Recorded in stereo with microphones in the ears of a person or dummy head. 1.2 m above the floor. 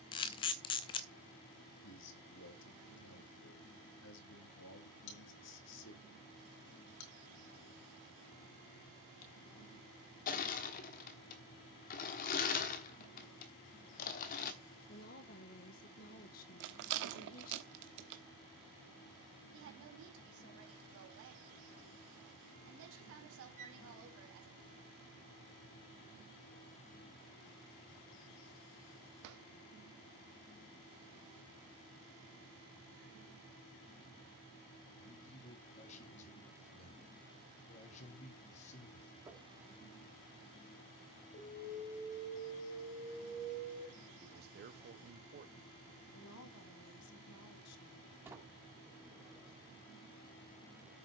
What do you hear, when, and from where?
0.1 s a camera shutter: 25° left (ahead or behind), 0.7 m
1.8 s a man speaking: 80° left, 2.5 m
5.1 s a bell: 70° left (ahead or behind), 3.5 m
10.3 s crushing: 50° left (ahead or behind), 1.3 m
14.9 s a woman speaking: 45° left (ahead or behind), 0.9 m
16.6 s a rattle: 60° right (ahead or behind), 1.2 m
19.5 s a woman speaking: 60° right (ahead or behind), 4.5 m
23.6 s a flute: 40° right (ahead or behind), 1.3 m
29.2 s a drawer: 60° right (ahead or behind), 0.6 m
35.0 s a man speaking: 35° left (ahead or behind), 2 m
39.3 s knocking: 25° right (ahead or behind), 2.5 m
41.3 s an alarm: 50° left (ahead or behind), 5 m
44.2 s a man speaking: 45° right (ahead or behind), 0.8 m
46.1 s a woman speaking: 80° left, 2.0 m
48.2 s a sliding door: 15° right (ahead or behind), 1.8 m